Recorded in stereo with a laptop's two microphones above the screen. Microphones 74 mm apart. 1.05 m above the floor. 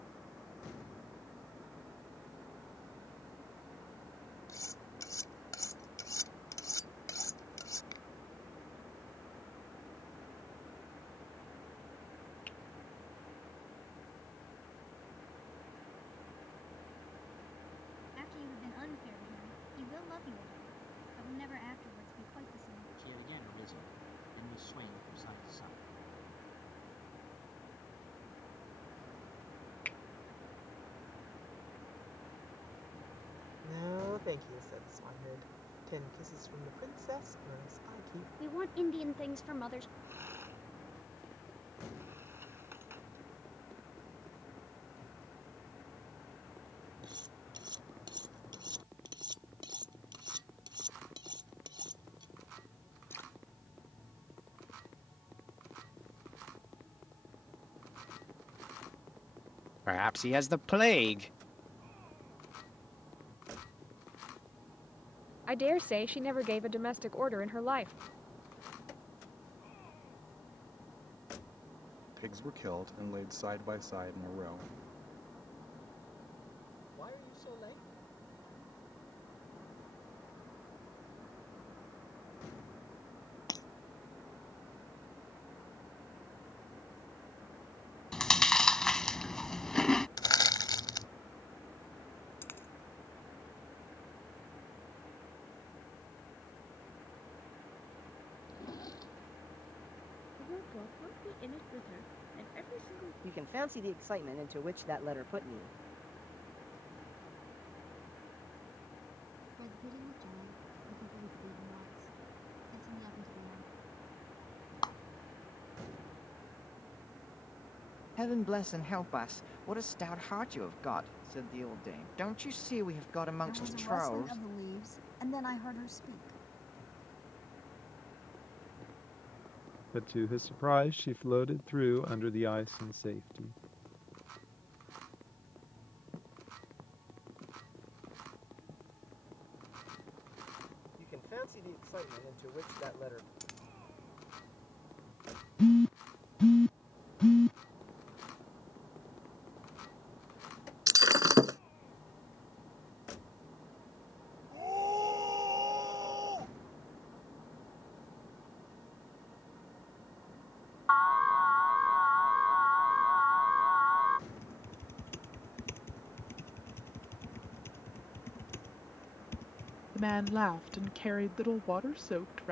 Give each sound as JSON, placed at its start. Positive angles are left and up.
{"t": 4.5, "sound": "cutlery clinking", "side_deg": 45}
{"t": 7.9, "sound": "a finger snap", "side_deg": 65}
{"t": 12.5, "sound": "a finger snap", "side_deg": 20}
{"t": 18.2, "sound": "a woman speaking", "side_deg": 0}
{"t": 23.0, "sound": "a man speaking", "side_deg": 75}
{"t": 29.9, "sound": "a finger snap", "side_deg": 25}
{"t": 33.6, "sound": "a woman speaking", "side_deg": -65}
{"t": 38.4, "sound": "a woman speaking", "side_deg": 10}
{"t": 40.0, "sound": "a rattle", "side_deg": -35}
{"t": 47.0, "sound": "cutlery clinking", "side_deg": -85}
{"t": 53.1, "sound": "dripping", "side_deg": 35}
{"t": 59.9, "sound": "a man speaking", "side_deg": -5}
{"t": 65.5, "sound": "a woman speaking", "side_deg": -20}
{"t": 72.2, "sound": "a man speaking", "side_deg": -60}
{"t": 77.0, "sound": "a man speaking", "side_deg": 70}
{"t": 83.5, "sound": "breaking glass", "side_deg": 60}
{"t": 88.1, "sound": "chewing", "side_deg": 10}
{"t": 90.2, "sound": "crushing", "side_deg": 65}
{"t": 92.4, "sound": "a dropped coin", "side_deg": 30}
{"t": 98.5, "sound": "a drawer", "side_deg": 60}
{"t": 100.4, "sound": "a woman speaking", "side_deg": 15}
{"t": 103.2, "sound": "a man speaking", "side_deg": -30}
{"t": 109.6, "sound": "a woman speaking", "side_deg": -60}
{"t": 114.8, "sound": "a clap", "side_deg": 80}
{"t": 118.2, "sound": "a man speaking", "side_deg": 15}
{"t": 123.5, "sound": "a woman speaking", "side_deg": 50}
{"t": 129.9, "sound": "a man speaking", "side_deg": 25}
{"t": 136.1, "sound": "footsteps", "side_deg": -60}
{"t": 141.0, "sound": "a man speaking", "side_deg": 30}
{"t": 143.4, "sound": "a dropped coin", "side_deg": 5}
{"t": 145.6, "sound": "a phone buzzing", "side_deg": 10}
{"t": 150.9, "sound": "breaking glass", "side_deg": -55}
{"t": 154.5, "sound": "a scream", "side_deg": -65}
{"t": 160.9, "sound": "an alarm", "side_deg": 5}
{"t": 164.3, "sound": "typing on a keyboard", "side_deg": 35}
{"t": 169.9, "sound": "a woman speaking", "side_deg": -15}